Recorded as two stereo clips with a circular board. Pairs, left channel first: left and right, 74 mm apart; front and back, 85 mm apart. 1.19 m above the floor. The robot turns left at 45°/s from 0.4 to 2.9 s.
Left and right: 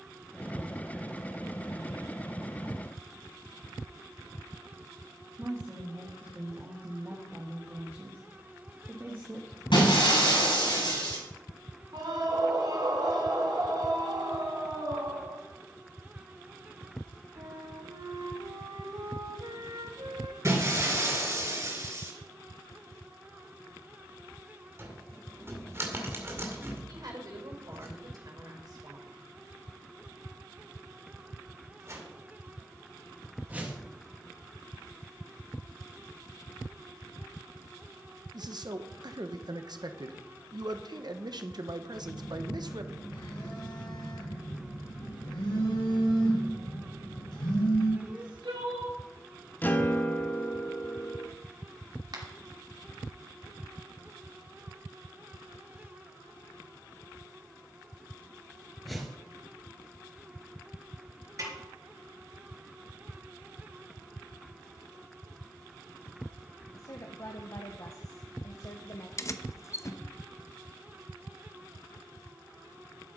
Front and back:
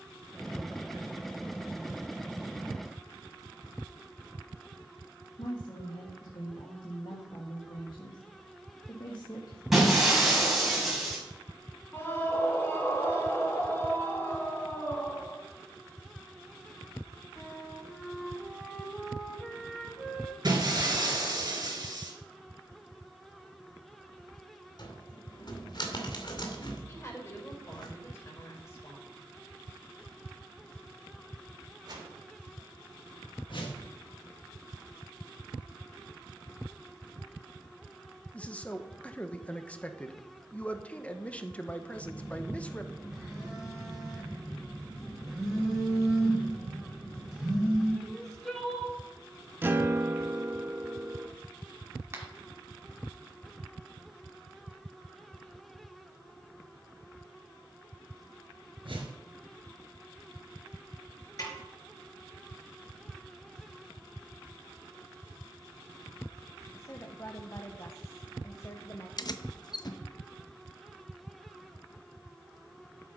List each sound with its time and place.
5.4 s a woman speaking: 30° right, 1.8 m
9.7 s breaking glass: 95° left, 5 m
11.9 s a scream: 60° right, 2.5 m
17.4 s a flute: 85° right, 1.6 m
20.4 s breaking glass: 140° right, 4 m
24.8 s a cupboard door: 35° right, 2 m
26.9 s a woman speaking: 55° right, 5 m
31.8 s a whoosh: 140° right, 3 m
33.5 s a whoosh: 20° right, 2 m
38.3 s a man speaking: 75° right, 1.1 m
41.9 s a phone buzzing: 95° left, 5 m
48.0 s crying: 85° right, 3.5 m
49.6 s a guitar: 135° left, 0.8 m
52.1 s a finger snap: 120° right, 2.5 m
58.8 s a whoosh: straight behind, 3 m
61.4 s a snare drum: 45° right, 5 m
66.7 s a woman speaking: 50° left, 1.0 m
69.2 s keys jangling: 40° left, 0.7 m